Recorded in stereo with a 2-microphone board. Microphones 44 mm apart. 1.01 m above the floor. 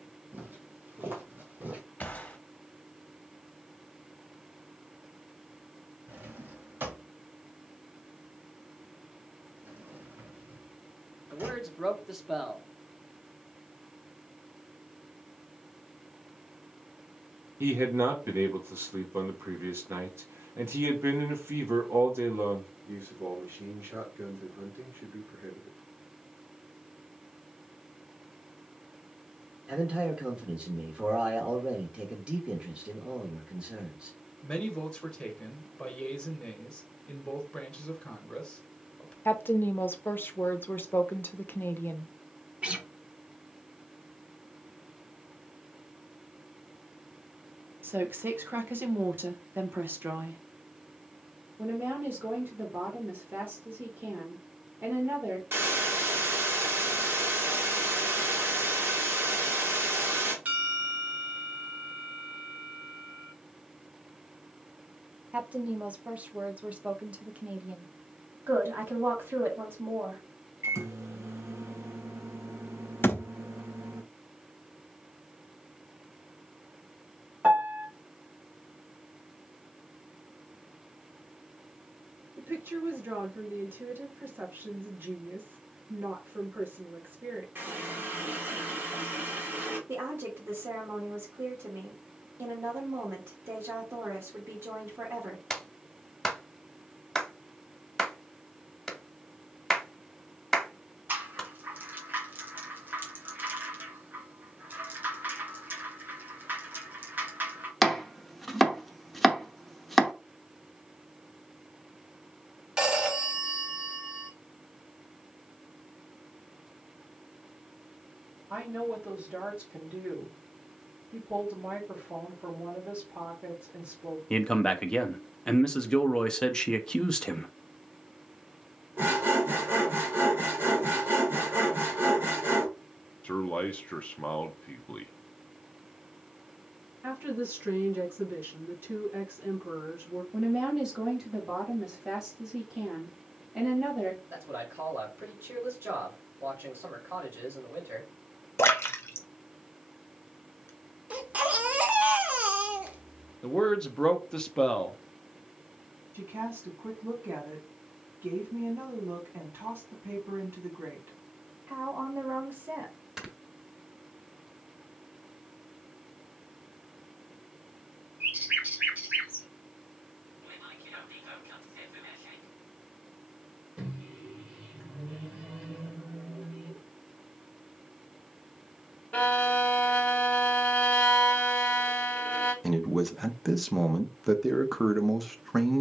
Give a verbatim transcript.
The words broke the spell. He had not been able to sleep on the previous night, and he had been in a fever all day long. Use of all machine shotguns in hunting should be prohibited. Have entire confidence in me, for I already take a deep interest in all your concerns. Many votes were taken, by yeas and nays, in both branches of Congress. Captain Nemo's first words were spoken to the Canadian. Soak six crackers in water, then press dry. When a man is going to the bottom as fast as he can, and another... Captain Nemo's first words were spoken to the Canadian. Good, I can walk through it once more. The picture was drawn from the intuitive perceptions of genius, not from personal experience. The object of the ceremony was clear to me. In another moment, Dejah Thoris would be joined forever. I know what those darts can do. He pulled a microphone from one of his pockets and spoke. He had come back again, and Missus Gilroy said she accused him. Sir Leicester smiled feebly. After this strange exhibition, the two ex-emperors were... When a man is going to the bottom as fast as he can, and another... That's what I'd call a pretty cheerless job, watching summer cottages in the winter. The words broke the spell. She cast a quick look at it, gave me another look, and tossed the paper into the grate. How on the wrong scent? And it was at this moment that there occurred a most strange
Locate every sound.
0.3 s footsteps: 45° right (ahead or behind), 1.9 m
2.0 s a gunshot: 40° left (ahead or behind), 0.9 m
6.1 s a drawer: 55° right (ahead or behind), 1.3 m
11.3 s a man speaking: 5° right (ahead or behind), 1.0 m
17.6 s a man speaking: 65° right (ahead or behind), 1.4 m
22.9 s a man speaking: 70° right (ahead or behind), 2 m
29.7 s a man speaking: 25° right (ahead or behind), 1.0 m
34.4 s a man speaking: 10° left (ahead or behind), 1.3 m
39.2 s a woman speaking: 50° left (ahead or behind), 0.6 m
42.6 s a guitar: 30° right (ahead or behind), 0.7 m
47.8 s a woman speaking: 50° right (ahead or behind), 0.9 m
51.6 s a woman speaking: 50° right (ahead or behind), 1.5 m
55.5 s a hiss: 65° right (ahead or behind), 1.3 m
60.5 s a bell: 35° right (ahead or behind), 2.5 m
65.3 s a woman speaking: 30° right (ahead or behind), 0.6 m
68.5 s a woman speaking: 60° right (ahead or behind), 1.6 m
70.6 s a microwave: 85° right, 0.9 m
73.0 s a thud: 55° left (ahead or behind), 0.6 m
77.4 s a piano: 30° right (ahead or behind), 2 m
82.4 s a woman speaking: 55° right (ahead or behind), 1.5 m
87.5 s a running tap: 50° right (ahead or behind), 1.8 m
89.9 s a woman speaking: 80° right, 1.8 m
95.5 s a clap: 5° left (ahead or behind), 1.3 m
101.1 s a rattle: 45° right (ahead or behind), 0.9 m
107.8 s chopping: centre (ahead or behind), 0.8 m
112.8 s a phone ringing: 20° right (ahead or behind), 1.3 m
118.5 s a woman speaking: 40° right (ahead or behind), 2 m
124.3 s a man speaking: 20° left (ahead or behind), 0.6 m
129.0 s sawing: 55° right (ahead or behind), 1.6 m
133.2 s a man speaking: 30° left (ahead or behind), 0.5 m
137.0 s a woman speaking: 55° right (ahead or behind), 1.6 m
140.3 s a woman speaking: 10° right (ahead or behind), 1.7 m
144.3 s a man speaking: 55° right (ahead or behind), 2 m
148.6 s a splash: 65° left (ahead or behind), 0.7 m
151.1 s a baby crying: 35° right (ahead or behind), 0.8 m
153.4 s a man speaking: 20° left (ahead or behind), 0.6 m
156.1 s a woman speaking: 55° right (ahead or behind), 2.5 m
161.7 s a woman speaking: 50° right (ahead or behind), 1.6 m
163.2 s snoring: 15° right (ahead or behind), 1.0 m
168.2 s a bird: 40° right (ahead or behind), 2.5 m
170.4 s whispering: 70° right (ahead or behind), 1.6 m
173.8 s a microwave: 20° right (ahead or behind), 1.1 m
179.1 s a violin: 35° left (ahead or behind), 0.9 m
182.6 s a man speaking: centre (ahead or behind), 0.6 m